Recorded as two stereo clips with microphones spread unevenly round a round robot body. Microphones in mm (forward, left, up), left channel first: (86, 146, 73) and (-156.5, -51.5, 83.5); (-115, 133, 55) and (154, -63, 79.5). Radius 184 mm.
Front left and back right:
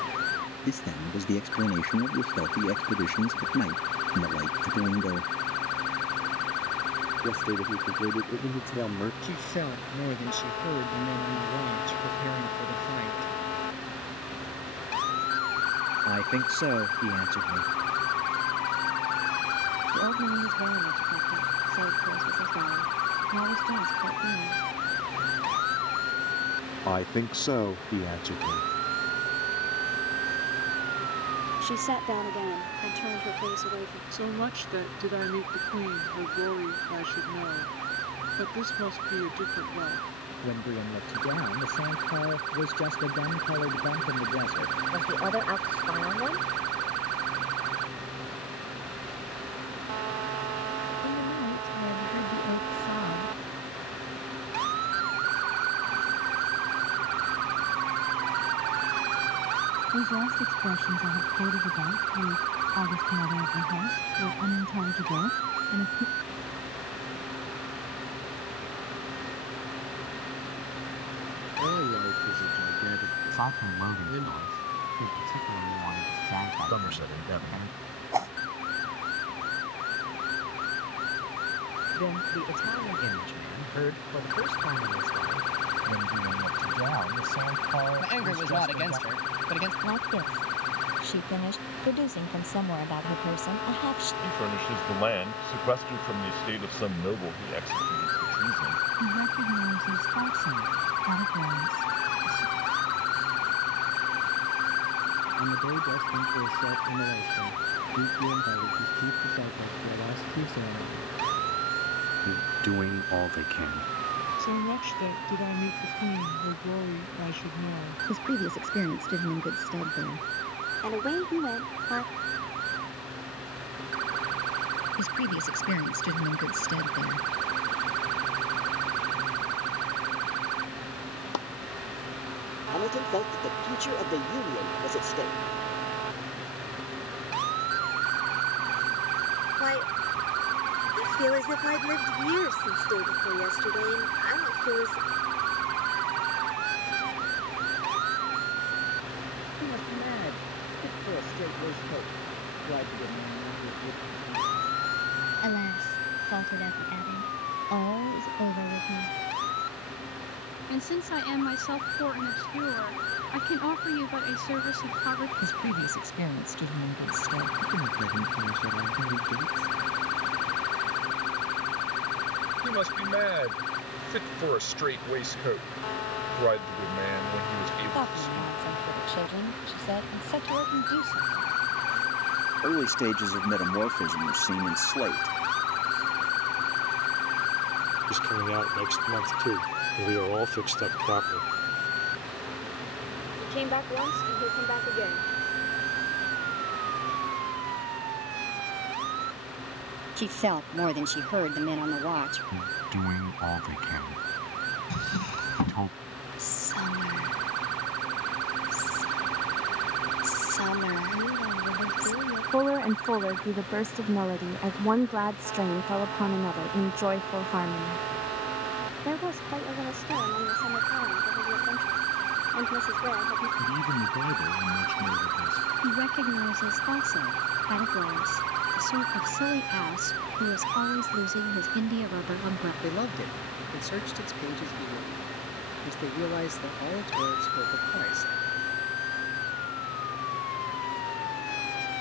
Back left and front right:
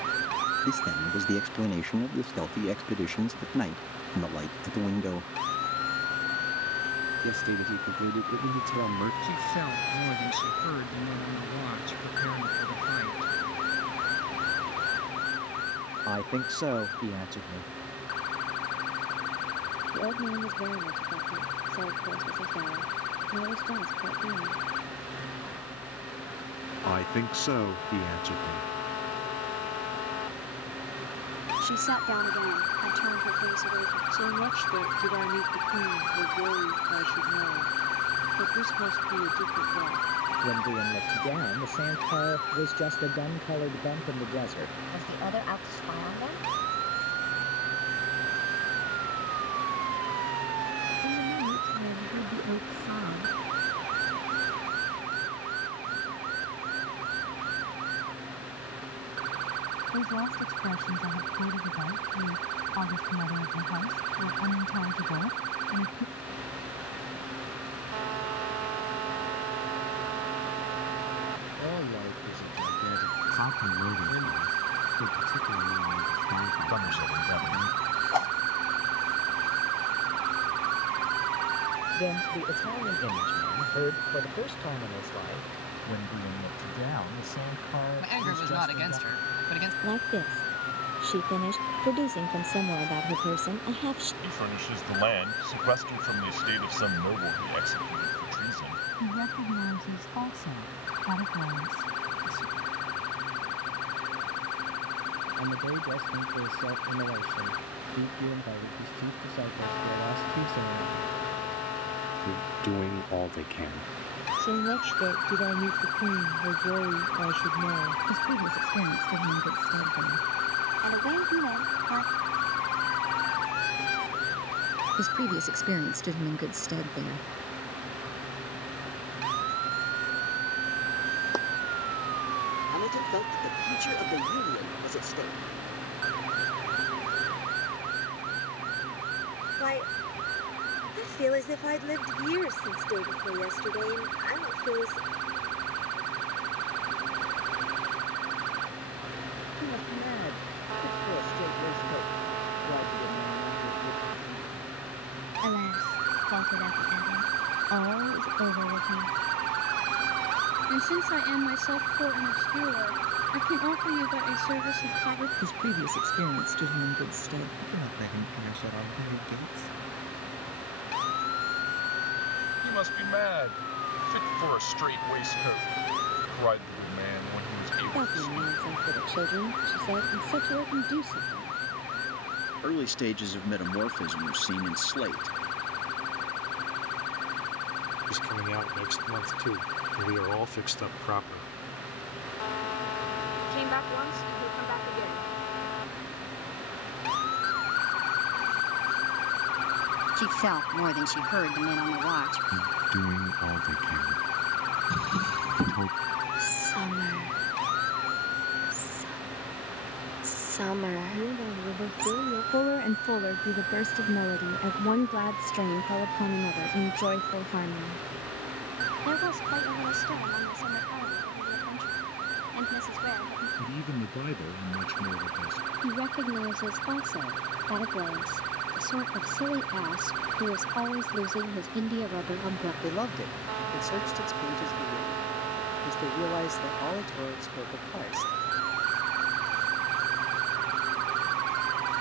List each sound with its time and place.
0.6 s a man speaking: 65° left
7.2 s a man speaking: 40° right
9.2 s a woman speaking: 105° left
16.1 s a man speaking: 110° right
19.9 s a woman speaking: 160° right
26.9 s a man speaking: 110° left
31.6 s a woman speaking: 75° right
34.1 s a woman speaking: straight behind
40.4 s a man speaking: 80° left
44.9 s a woman speaking: 135° left
51.0 s a woman speaking: 5° left
59.9 s a woman speaking: 150° left
71.6 s a man speaking: 175° left
73.3 s a man speaking: 165° right
76.7 s a man speaking: 175° right
78.1 s a whoosh: 140° left
82.0 s a man speaking: 70° left
85.9 s a man speaking: 165° right
88.0 s a man speaking: 105° left
89.8 s a woman speaking: 35° left
94.2 s a man speaking: 45° right
99.0 s a woman speaking: straight behind
105.4 s a man speaking: 10° right
112.2 s a man speaking: 160° right
114.4 s a woman speaking: 75° left
118.1 s a woman speaking: 130° left
120.8 s a woman speaking: 45° right
125.0 s a woman speaking: 45° left
131.3 s chopping: 65° left
132.7 s a man speaking: 105° left
139.6 s a woman speaking: 90° left
149.6 s a man speaking: 90° left
155.4 s a woman speaking: straight ahead
160.7 s a woman speaking: 20° left
165.4 s a woman speaking: 20° left
167.6 s a man speaking: 15° right
172.6 s a man speaking: 165° left
177.9 s a woman speaking: 25° left
182.6 s a man speaking: 115° left
188.1 s a man speaking: 150° left
193.4 s a woman speaking: 110° left
200.2 s a woman speaking: 155° left
202.5 s a man speaking: 160° right
204.9 s a drawer: 40° left
206.4 s whispering: 50° left
211.1 s a woman speaking: 40° left
212.5 s a woman speaking: 140° left
219.1 s a woman speaking: 60° right
223.6 s a man speaking: 85° left
225.8 s a woman speaking: 115° right
232.8 s a man speaking: 75° left